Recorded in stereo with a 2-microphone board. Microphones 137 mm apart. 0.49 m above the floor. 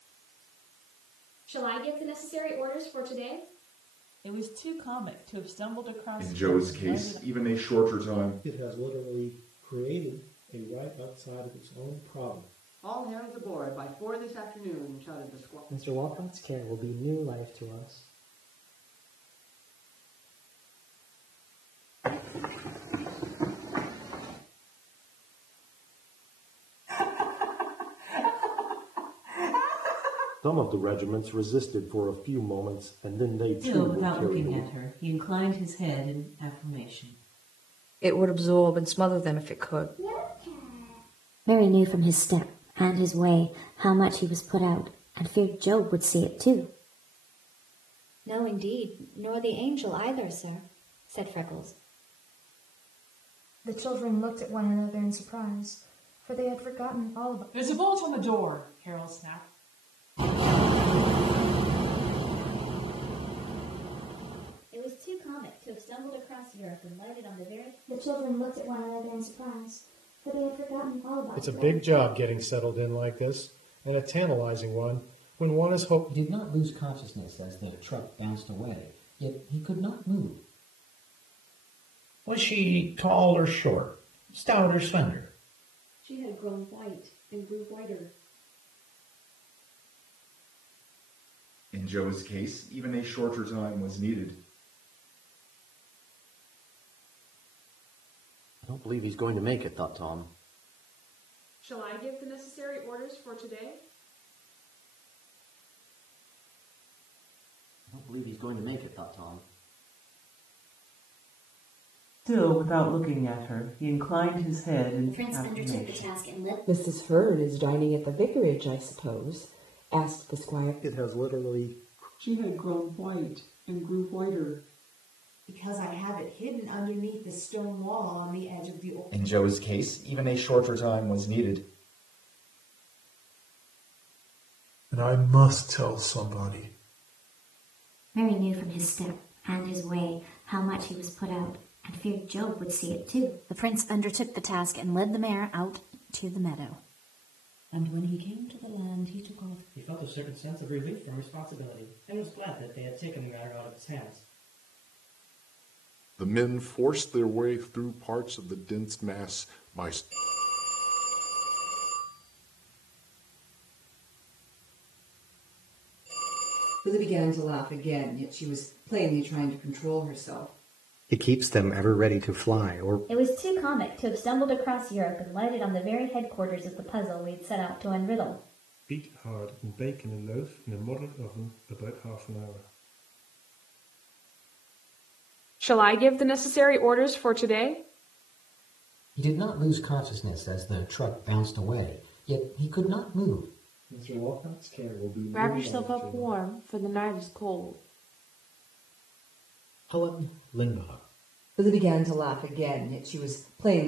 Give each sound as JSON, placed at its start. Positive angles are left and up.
{"t": 1.5, "sound": "a woman speaking", "side_deg": -65, "distance_m": 6.5}
{"t": 4.2, "sound": "a woman speaking", "side_deg": -45, "distance_m": 2.5}
{"t": 6.2, "sound": "a man speaking", "side_deg": -15, "distance_m": 6.0}
{"t": 8.4, "sound": "a man speaking", "side_deg": -65, "distance_m": 6.0}
{"t": 12.8, "sound": "a man speaking", "side_deg": 5, "distance_m": 4.5}
{"t": 15.7, "sound": "a man speaking", "side_deg": -35, "distance_m": 1.6}
{"t": 22.1, "sound": "running footsteps", "side_deg": -15, "distance_m": 4.0}
{"t": 26.9, "sound": "laughter", "side_deg": -20, "distance_m": 4.0}
{"t": 30.4, "sound": "a man speaking", "side_deg": -35, "distance_m": 1.4}
{"t": 33.6, "sound": "a woman speaking", "side_deg": -55, "distance_m": 4.0}
{"t": 38.0, "sound": "a woman speaking", "side_deg": -5, "distance_m": 1.2}
{"t": 40.0, "sound": "a child speaking", "side_deg": -25, "distance_m": 4.0}
{"t": 41.5, "sound": "a woman speaking", "side_deg": -30, "distance_m": 0.8}
{"t": 48.3, "sound": "a woman speaking", "side_deg": -50, "distance_m": 1.8}
{"t": 53.6, "sound": "a woman speaking", "side_deg": -20, "distance_m": 2.5}
{"t": 57.5, "sound": "a woman speaking", "side_deg": -55, "distance_m": 4.0}
{"t": 60.2, "sound": "an explosion", "side_deg": -45, "distance_m": 3.5}
{"t": 64.7, "sound": "a woman speaking", "side_deg": -40, "distance_m": 9.0}
{"t": 67.9, "sound": "a woman speaking", "side_deg": -40, "distance_m": 10.0}
{"t": 71.4, "sound": "a man speaking", "side_deg": -55, "distance_m": 1.5}
{"t": 76.1, "sound": "a man speaking", "side_deg": -45, "distance_m": 2.5}
{"t": 82.3, "sound": "a man speaking", "side_deg": -65, "distance_m": 2.5}
{"t": 86.0, "sound": "a woman speaking", "side_deg": -80, "distance_m": 7.0}
{"t": 91.7, "sound": "a man speaking", "side_deg": -10, "distance_m": 5.5}
{"t": 98.6, "sound": "a man speaking", "side_deg": -30, "distance_m": 1.1}
{"t": 101.6, "sound": "a woman speaking", "side_deg": 0, "distance_m": 6.0}
{"t": 107.9, "sound": "a man speaking", "side_deg": -40, "distance_m": 4.5}
{"t": 112.3, "sound": "a woman speaking", "side_deg": 15, "distance_m": 2.0}
{"t": 115.1, "sound": "a woman speaking", "side_deg": -65, "distance_m": 7.5}
{"t": 116.7, "sound": "a woman speaking", "side_deg": -35, "distance_m": 1.3}
{"t": 120.8, "sound": "a man speaking", "side_deg": 20, "distance_m": 1.1}
{"t": 122.2, "sound": "a woman speaking", "side_deg": -40, "distance_m": 5.5}
{"t": 125.5, "sound": "a woman speaking", "side_deg": -80, "distance_m": 4.5}
{"t": 129.1, "sound": "a man speaking", "side_deg": 40, "distance_m": 1.9}
{"t": 134.9, "sound": "a man speaking", "side_deg": -25, "distance_m": 2.0}
{"t": 138.2, "sound": "a woman speaking", "side_deg": -10, "distance_m": 5.0}
{"t": 143.5, "sound": "a woman speaking", "side_deg": -20, "distance_m": 0.9}
{"t": 147.7, "sound": "a woman speaking", "side_deg": -70, "distance_m": 2.5}
{"t": 149.8, "sound": "a man speaking", "side_deg": -75, "distance_m": 8.0}
{"t": 156.2, "sound": "a man speaking", "side_deg": 0, "distance_m": 0.9}
{"t": 160.1, "sound": "a phone ringing", "side_deg": -65, "distance_m": 8.0}
{"t": 166.8, "sound": "a woman speaking", "side_deg": -30, "distance_m": 7.5}
{"t": 171.1, "sound": "a man speaking", "side_deg": -15, "distance_m": 1.0}
{"t": 173.1, "sound": "a woman speaking", "side_deg": 0, "distance_m": 2.5}
{"t": 178.9, "sound": "a man speaking", "side_deg": 0, "distance_m": 4.0}
{"t": 185.6, "sound": "a woman speaking", "side_deg": 10, "distance_m": 1.0}
{"t": 189.2, "sound": "a man speaking", "side_deg": 35, "distance_m": 2.5}
{"t": 193.9, "sound": "a man speaking", "side_deg": -80, "distance_m": 10.0}
{"t": 195.3, "sound": "a woman speaking", "side_deg": 10, "distance_m": 1.2}
{"t": 199.9, "sound": "a man speaking", "side_deg": 40, "distance_m": 1.5}
{"t": 201.6, "sound": "a woman speaking", "side_deg": -30, "distance_m": 1.5}